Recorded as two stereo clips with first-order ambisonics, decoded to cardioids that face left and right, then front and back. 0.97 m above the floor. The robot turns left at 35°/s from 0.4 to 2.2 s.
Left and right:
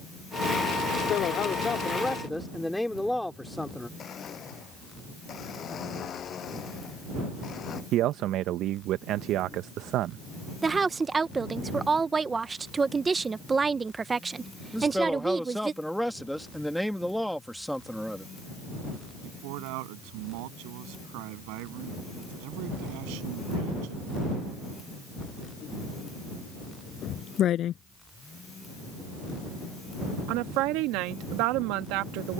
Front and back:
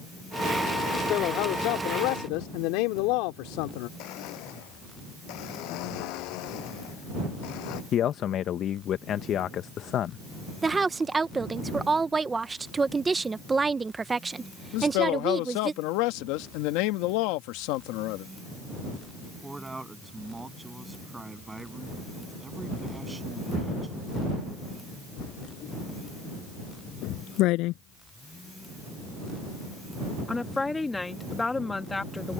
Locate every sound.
0.9 s a man speaking: 50° left; by 3.9 s 5° left
4.0 s a blender: 30° left
7.9 s a man speaking: 50° right
10.6 s a woman speaking: 135° right
14.7 s a man speaking: straight ahead
19.2 s a man speaking: 100° right
25.2 s writing: 35° left
30.3 s a woman speaking: 80° right